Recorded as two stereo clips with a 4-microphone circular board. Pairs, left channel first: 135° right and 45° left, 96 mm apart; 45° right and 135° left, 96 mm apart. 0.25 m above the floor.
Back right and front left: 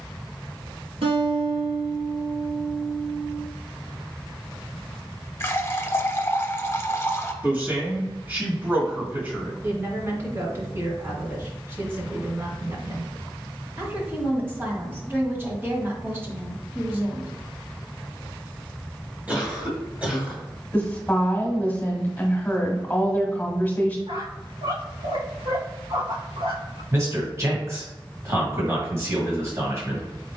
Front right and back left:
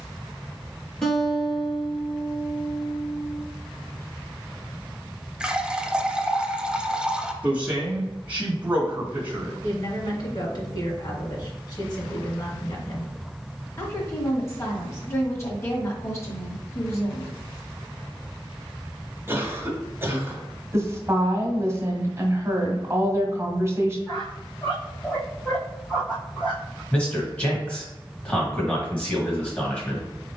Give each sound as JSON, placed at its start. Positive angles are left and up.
{"t": 1.0, "sound": "a guitar", "azimuth_deg": 40, "distance_m": 1.9}
{"t": 5.4, "sound": "a running tap", "azimuth_deg": -155, "distance_m": 0.6}
{"t": 7.4, "sound": "a man speaking", "azimuth_deg": 90, "distance_m": 1.5}
{"t": 9.6, "sound": "a woman speaking", "azimuth_deg": -10, "distance_m": 2.0}
{"t": 13.8, "sound": "a woman speaking", "azimuth_deg": -5, "distance_m": 1.7}
{"t": 19.3, "sound": "a cough", "azimuth_deg": 105, "distance_m": 1.7}
{"t": 20.7, "sound": "a woman speaking", "azimuth_deg": 160, "distance_m": 1.8}
{"t": 24.1, "sound": "a squeak", "azimuth_deg": 25, "distance_m": 2.5}
{"t": 26.9, "sound": "a man speaking", "azimuth_deg": 20, "distance_m": 1.4}